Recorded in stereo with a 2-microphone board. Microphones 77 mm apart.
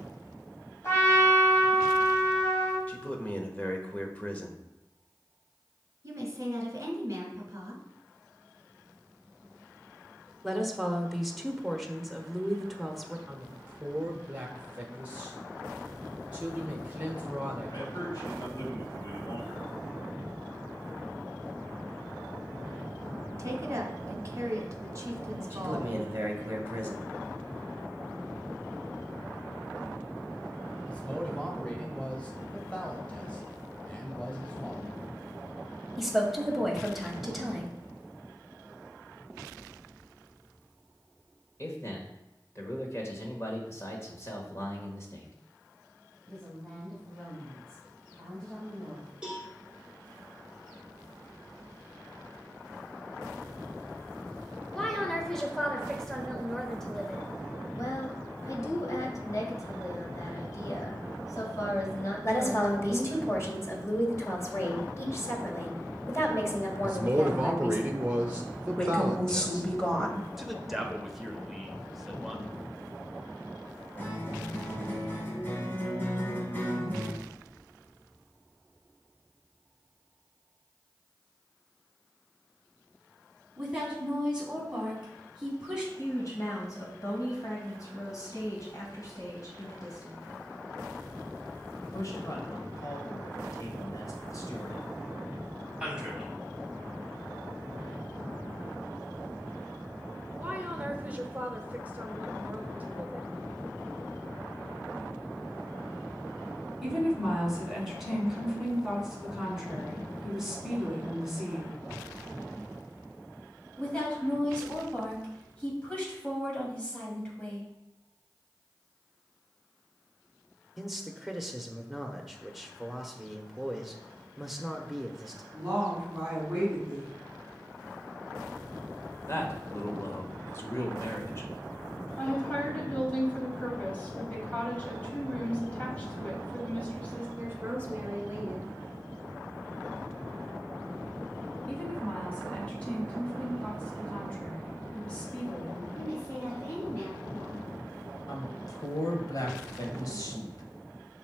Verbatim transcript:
She put me in a very queer prison. You may say that of any man, Papa. Let us follow these two portions of Louis the Twelfth's work on poor black feckless children may claim for all their effort. Take it up and carry it to the chieftain's ball. She put me in a very queer prison. His mode of operating was the foul test, and was his fault. He spoke to the boy from time to time. If then, the ruler catches anybody besides himself lying in the state. It is a land of romance, founded on the north. Why on earth is your father fixed on Milton Northern to live in? Well, I do act negatively on that idea, so far as not... Let us follow these two portions of Louis the Twelfth's reign, each separately, without mixing up one with the other. His mode of operating was the balance. Be gone. To the devil with your league, said one. Without noise or bark, he pushed huge mounds of bony fragments rose stage after stage in the distance. The push button on Paul would take on that the steward. I'm tripping. Why on earth is your father fixed on one road to live in? Even if Miles had entertained comforting thoughts to the contrary, he was speedily undeceived. Without noise or bark, he pushed forward on his silent way. Hence the criticism of knowledge, which philosophy employs, must not be of this time. Long have I awaited thee. That, little blow, is real marriage. I have hired a building for the purpose, with a cottage of two rooms attached to it for the mistresses. There's Rosemary waited. Even if Miles had entertained comforting thoughts to the contrary, he was speedily. You may say that of any man. I'm a poor black feckless sheep.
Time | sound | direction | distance
0.8 | a trumpet | 35° left (ahead or behind) | 3 m
2.9 | a man speaking | 20° left (ahead or behind) | 1.0 m
6.0 | a woman speaking | 40° right (ahead or behind) | 2 m
10.4 | a woman speaking | centre (ahead or behind) | 0.9 m
13.3 | a woman speaking | 15° right (ahead or behind) | 1.3 m
17.7 | a man speaking | 55° left (ahead or behind) | 2.5 m
23.4 | a woman speaking | 40° right (ahead or behind) | 1.2 m
25.5 | a man speaking | 25° right (ahead or behind) | 1.8 m
30.9 | a man speaking | 15° left (ahead or behind) | 1.7 m
36.0 | a woman speaking | centre (ahead or behind) | 1.6 m
41.6 | a man speaking | 40° left (ahead or behind) | 1.6 m
46.3 | a woman speaking | 10° left (ahead or behind) | 1.8 m
49.2 | a cowbell | 10° right (ahead or behind) | 3.5 m
54.7 | a woman speaking | 10° left (ahead or behind) | 1.0 m
57.7 | a woman speaking | 50° left (ahead or behind) | 2 m
62.2 | a woman speaking | 40° left (ahead or behind) | 1.7 m
66.8 | a man speaking | 20° right (ahead or behind) | 0.9 m
68.8 | a woman speaking | 10° left (ahead or behind) | 1.4 m
70.4 | a man speaking | centre (ahead or behind) | 1.0 m
74.0 | a guitar | 25° left (ahead or behind) | 1.7 m
83.6 | a woman speaking | 10° right (ahead or behind) | 2.5 m
86.0 | a woman speaking | 50° left (ahead or behind) | 2.5 m
91.8 | a man speaking | 50° left (ahead or behind) | 1.4 m
95.8 | a man speaking | 10° right (ahead or behind) | 3 m
100.4 | a woman speaking | 20° right (ahead or behind) | 1.0 m
106.8 | a woman speaking | 5° right (ahead or behind) | 3.5 m
113.8 | a woman speaking | 15° left (ahead or behind) | 2.5 m
120.8 | a man speaking | centre (ahead or behind) | 0.9 m
125.5 | a woman speaking | 10° right (ahead or behind) | 3 m
129.3 | a man speaking | 35° left (ahead or behind) | 1.2 m
132.2 | a woman speaking | 20° left (ahead or behind) | 2.5 m
137.4 | a woman speaking | 30° right (ahead or behind) | 1.6 m
141.7 | a woman speaking | 15° left (ahead or behind) | 3 m
145.9 | a woman speaking | 30° left (ahead or behind) | 3.5 m
148.3 | a woman speaking | 55° left (ahead or behind) | 1.5 m